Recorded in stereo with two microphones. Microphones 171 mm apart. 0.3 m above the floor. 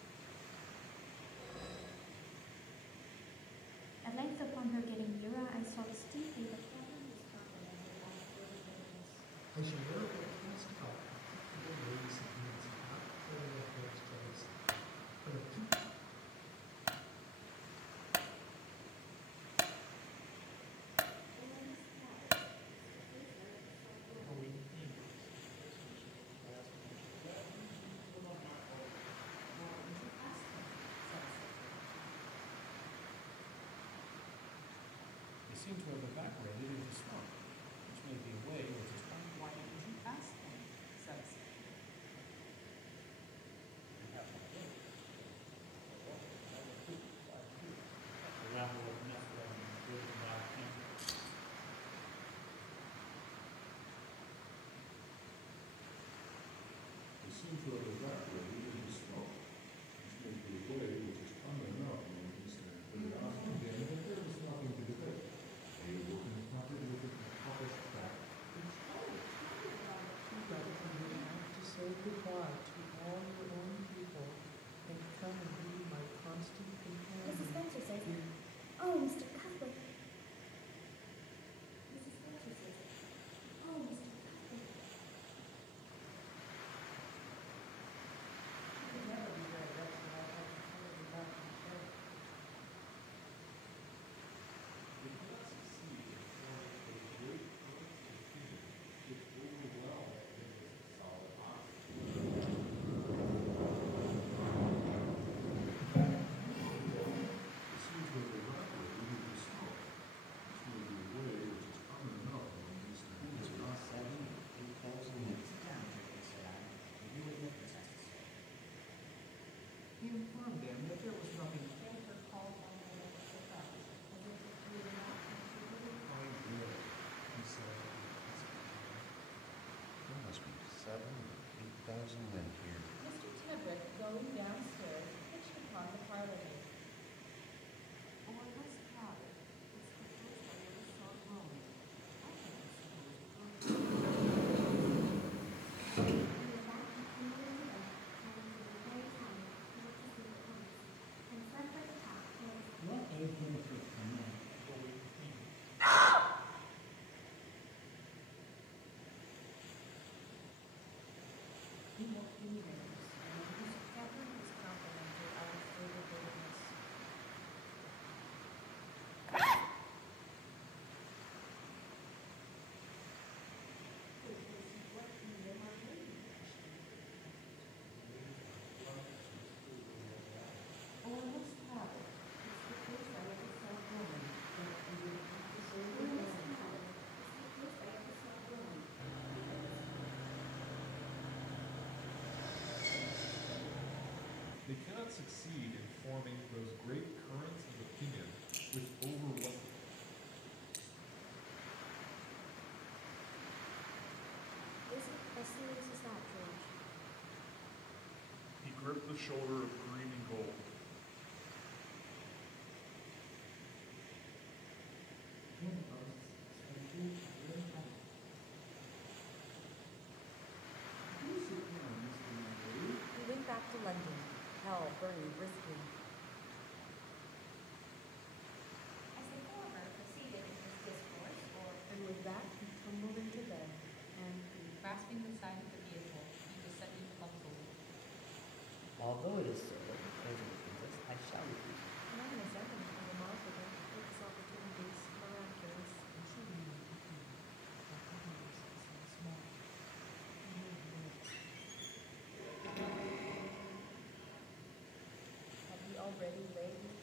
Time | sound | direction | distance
1.2 | a whoosh | centre (ahead or behind) | 0.8 m
4.0 | a woman speaking | 15° left (ahead or behind) | 1.8 m
6.7 | a woman speaking | 25° left (ahead or behind) | 5 m
9.5 | a man speaking | 25° right (ahead or behind) | 2.5 m
14.7 | a clunk | 15° right (ahead or behind) | 0.6 m
21.4 | a woman speaking | 65° right (ahead or behind) | 3.5 m
24.1 | a man speaking | 5° left (ahead or behind) | 2 m
27.2 | a man speaking | 70° left (ahead or behind) | 5.5 m
29.5 | a woman speaking | 40° left (ahead or behind) | 6 m
35.5 | a man speaking | 55° right (ahead or behind) | 1.4 m
39.3 | a woman speaking | 15° left (ahead or behind) | 2 m
43.9 | a man speaking | 35° right (ahead or behind) | 1.8 m
48.4 | a man speaking | 60° right (ahead or behind) | 3 m
51.0 | scissors | centre (ahead or behind) | 2.5 m
57.2 | a man speaking | 35° left (ahead or behind) | 5 m
62.9 | a man speaking | 65° left (ahead or behind) | 2.5 m
68.9 | a woman speaking | 40° right (ahead or behind) | 3.5 m
70.5 | a woman speaking | 25° right (ahead or behind) | 1.4 m
77.2 | a woman speaking | 20° right (ahead or behind) | 1.0 m
81.9 | a woman speaking | 70° left (ahead or behind) | 3.5 m
88.7 | a woman speaking | 10° left (ahead or behind) | 2.5 m
95.0 | a man speaking | 60° right (ahead or behind) | 1.9 m
101.9 | snoring | 50° right (ahead or behind) | 3.5 m
105.8 | a toilet flushing | 50° left (ahead or behind) | 1.2 m
107.7 | a man speaking | 30° right (ahead or behind) | 3 m
113.2 | a man speaking | 45° left (ahead or behind) | 2.5 m
115.4 | a man speaking | 15° left (ahead or behind) | 2 m
120.0 | a man speaking | 5° left (ahead or behind) | 3.5 m
121.8 | a woman speaking | 15° right (ahead or behind) | 2 m
124.6 | a woman speaking | 70° right (ahead or behind) | 4 m
126.1 | a man speaking | 60° right (ahead or behind) | 2.5 m
130.1 | a man speaking | 5° right (ahead or behind) | 1.2 m
133.0 | a woman speaking | 30° right (ahead or behind) | 1.7 m
138.3 | a woman speaking | 15° right (ahead or behind) | 2 m
143.6 | a sliding door | 65° right (ahead or behind) | 2 m
146.4 | a woman speaking | 15° right (ahead or behind) | 3 m
152.8 | a man speaking | 40° left (ahead or behind) | 1.9 m
154.5 | a man speaking | 30° right (ahead or behind) | 1.3 m
155.8 | a scream | 15° right (ahead or behind) | 1.4 m
162.0 | a woman speaking | 60° left (ahead or behind) | 2.5 m
163.9 | a woman speaking | 15° left (ahead or behind) | 1.6 m
169.3 | a zipper | centre (ahead or behind) | 1.1 m
174.2 | a woman speaking | 30° left (ahead or behind) | 2.5 m
177.9 | a man speaking | 55° left (ahead or behind) | 5 m
181.0 | a woman speaking | 20° left (ahead or behind) | 1.9 m
184.6 | a woman speaking | 75° left (ahead or behind) | 6 m
185.9 | a woman speaking | 65° right (ahead or behind) | 3.5 m
189.0 | sawing | 15° left (ahead or behind) | 1.4 m
194.7 | a man speaking | 15° right (ahead or behind) | 1.5 m
198.5 | a crack | 60° right (ahead or behind) | 2.5 m
204.9 | a woman speaking | 15° right (ahead or behind) | 1.0 m
208.6 | a man speaking | centre (ahead or behind) | 1.3 m
215.4 | a man speaking | 10° right (ahead or behind) | 3.5 m
221.1 | a man speaking | 50° left (ahead or behind) | 5 m
223.2 | a woman speaking | 15° right (ahead or behind) | 0.9 m
229.2 | a woman speaking | 15° left (ahead or behind) | 2 m
231.9 | a woman speaking | 15° left (ahead or behind) | 1.3 m
234.8 | a woman speaking | 5° left (ahead or behind) | 2 m
239.0 | a man speaking | 45° left (ahead or behind) | 1.2 m
242.1 | a woman speaking | 5° right (ahead or behind) | 1.0 m
246.1 | a woman speaking | 20° left (ahead or behind) | 1.1 m
251.2 | a squeak | 80° left | 4.5 m
255.7 | a woman speaking | 10° left (ahead or behind) | 1.1 m